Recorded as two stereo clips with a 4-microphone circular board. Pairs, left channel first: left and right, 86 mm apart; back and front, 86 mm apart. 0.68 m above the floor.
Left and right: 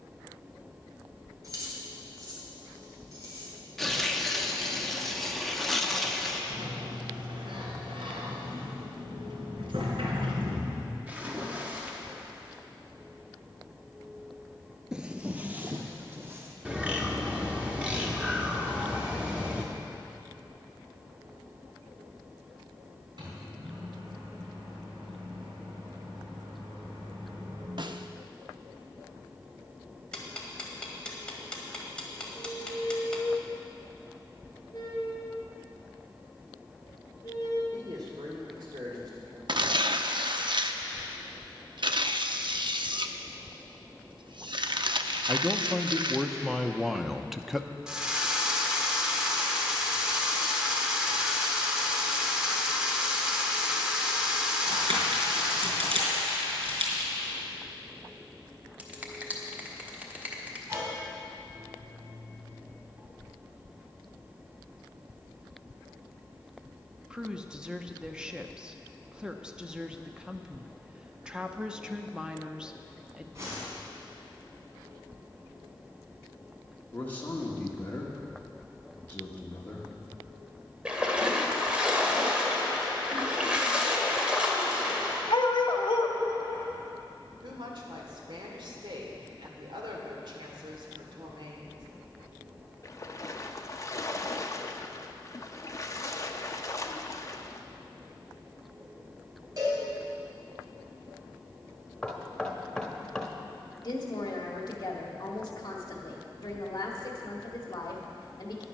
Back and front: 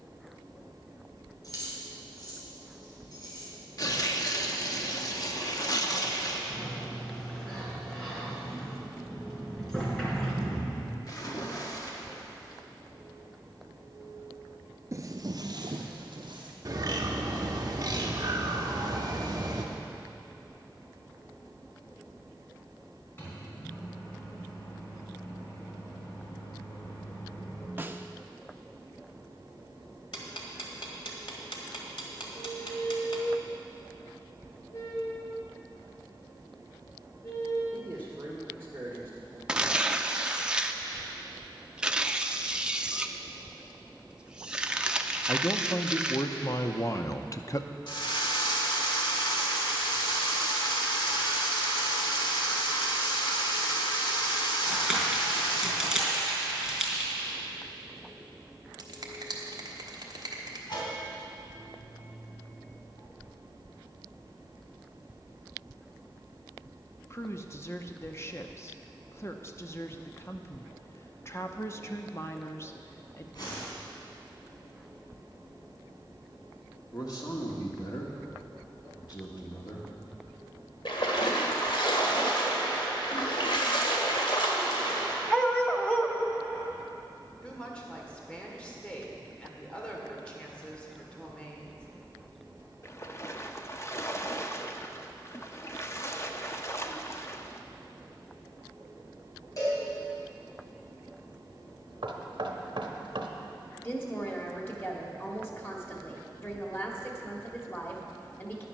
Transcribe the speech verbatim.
I don't find it worth my while to cut. Crews deserted their ships. Clerks deserted the company. Trappers turned miners. And Your son would be better, observed another. Too much like Spanish steak and the other good chances for Ptolemaic. Dinsmore and I were together almost constantly during the last six months of his life and became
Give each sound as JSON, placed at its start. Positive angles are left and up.
{"t": 1.4, "sound": "keys jangling", "azimuth_deg": -135, "distance_m": 2.5}
{"t": 3.8, "sound": "tearing paper", "azimuth_deg": 175, "distance_m": 0.9}
{"t": 6.5, "sound": "a sliding door", "azimuth_deg": -95, "distance_m": 3.0}
{"t": 11.1, "sound": "a splash", "azimuth_deg": -155, "distance_m": 1.3}
{"t": 14.9, "sound": "footsteps", "azimuth_deg": -15, "distance_m": 0.7}
{"t": 16.6, "sound": "a bird", "azimuth_deg": -20, "distance_m": 1.4}
{"t": 23.2, "sound": "a microwave", "azimuth_deg": -120, "distance_m": 4.0}
{"t": 27.8, "sound": "a snare drum", "azimuth_deg": -65, "distance_m": 0.5}
{"t": 30.1, "sound": "ticking", "azimuth_deg": 170, "distance_m": 1.9}
{"t": 32.4, "sound": "a squeak", "azimuth_deg": 135, "distance_m": 3.0}
{"t": 37.7, "sound": "a man speaking", "azimuth_deg": -70, "distance_m": 2.0}
{"t": 39.5, "sound": "tearing paper", "azimuth_deg": -80, "distance_m": 0.5}
{"t": 45.3, "sound": "a man speaking", "azimuth_deg": -175, "distance_m": 0.6}
{"t": 47.9, "sound": "a drill", "azimuth_deg": -170, "distance_m": 1.6}
{"t": 54.7, "sound": "crumpling", "azimuth_deg": -85, "distance_m": 3.5}
{"t": 58.8, "sound": "a finger snap", "azimuth_deg": -20, "distance_m": 1.4}
{"t": 60.7, "sound": "a bell", "azimuth_deg": -150, "distance_m": 3.0}
{"t": 67.1, "sound": "a woman speaking", "azimuth_deg": -160, "distance_m": 0.6}
{"t": 73.3, "sound": "a whoosh", "azimuth_deg": -145, "distance_m": 3.5}
{"t": 76.9, "sound": "a man speaking", "azimuth_deg": 155, "distance_m": 1.4}
{"t": 80.8, "sound": "a splash", "azimuth_deg": -170, "distance_m": 1.8}
{"t": 85.3, "sound": "a dog barking", "azimuth_deg": 100, "distance_m": 0.9}
{"t": 87.4, "sound": "a woman speaking", "azimuth_deg": -105, "distance_m": 2.0}
{"t": 92.8, "sound": "a splash", "azimuth_deg": 135, "distance_m": 0.6}
{"t": 99.6, "sound": "a cowbell", "azimuth_deg": -135, "distance_m": 4.0}
{"t": 102.0, "sound": "knocking", "azimuth_deg": 5, "distance_m": 1.1}
{"t": 103.8, "sound": "a woman speaking", "azimuth_deg": 120, "distance_m": 1.7}